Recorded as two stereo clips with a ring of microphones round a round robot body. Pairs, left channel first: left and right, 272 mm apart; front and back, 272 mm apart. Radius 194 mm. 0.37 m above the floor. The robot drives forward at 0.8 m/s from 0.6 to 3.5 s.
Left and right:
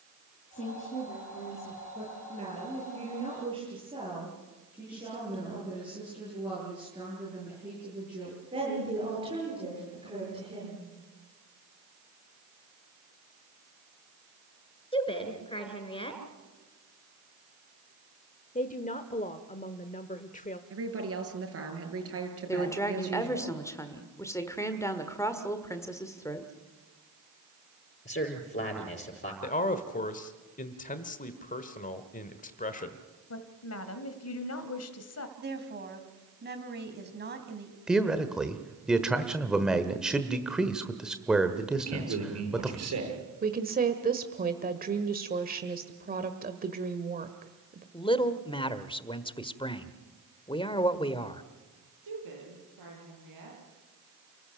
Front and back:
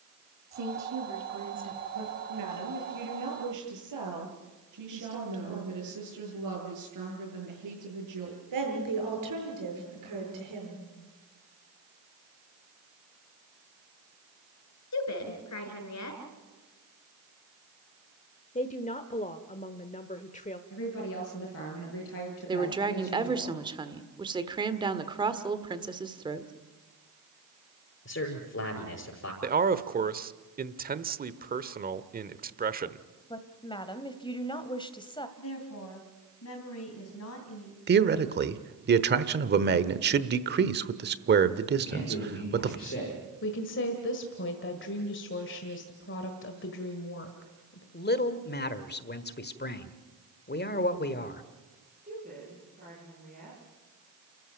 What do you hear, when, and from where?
0.5 s a woman speaking: 160° left, 5 m; by 1.8 s 165° left, 6 m
1.9 s a woman speaking: 165° right, 6.5 m
4.7 s a woman speaking: 170° right, 7.5 m
8.5 s a woman speaking: 165° right, 9 m
14.9 s a woman speaking: 20° left, 6 m
18.6 s a woman speaking: 45° left, 1.1 m
20.7 s a woman speaking: 55° right, 6.5 m
22.5 s a woman speaking: 145° left, 1.4 m
28.1 s a man speaking: 40° left, 6.5 m
29.4 s a man speaking: 140° left, 1.1 m
33.3 s a woman speaking: 70° left, 1.8 m
35.4 s a woman speaking: 40° right, 3.5 m
37.9 s a man speaking: 175° right, 1.1 m
41.8 s a man speaking: 65° right, 9 m
43.4 s a woman speaking: 40° right, 1.6 m
47.9 s a man speaking: 25° left, 1.5 m
52.0 s a woman speaking: 110° right, 9 m